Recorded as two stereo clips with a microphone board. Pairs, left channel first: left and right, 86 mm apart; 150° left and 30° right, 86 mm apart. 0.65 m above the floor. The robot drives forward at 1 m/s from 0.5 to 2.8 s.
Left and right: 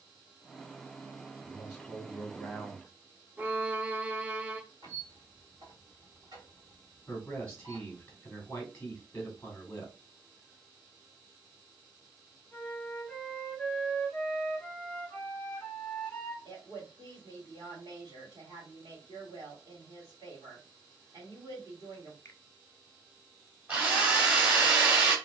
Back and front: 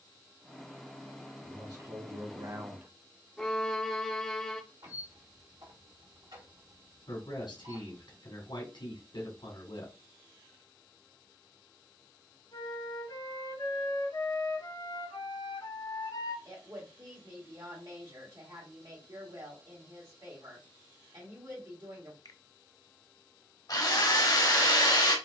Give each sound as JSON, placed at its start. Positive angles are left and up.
{"t": 1.4, "sound": "a man speaking", "azimuth_deg": 0, "distance_m": 2.0}
{"t": 3.4, "sound": "a violin", "azimuth_deg": -135, "distance_m": 0.8}
{"t": 4.8, "sound": "a squeak", "azimuth_deg": -50, "distance_m": 2.0}
{"t": 7.1, "sound": "a man speaking", "azimuth_deg": 160, "distance_m": 1.9}
{"t": 12.5, "sound": "a flute", "azimuth_deg": 165, "distance_m": 2.0}
{"t": 16.4, "sound": "a woman speaking", "azimuth_deg": -65, "distance_m": 2.0}
{"t": 22.2, "sound": "a finger snap", "azimuth_deg": 140, "distance_m": 0.7}
{"t": 23.7, "sound": "a drill", "azimuth_deg": -165, "distance_m": 2.0}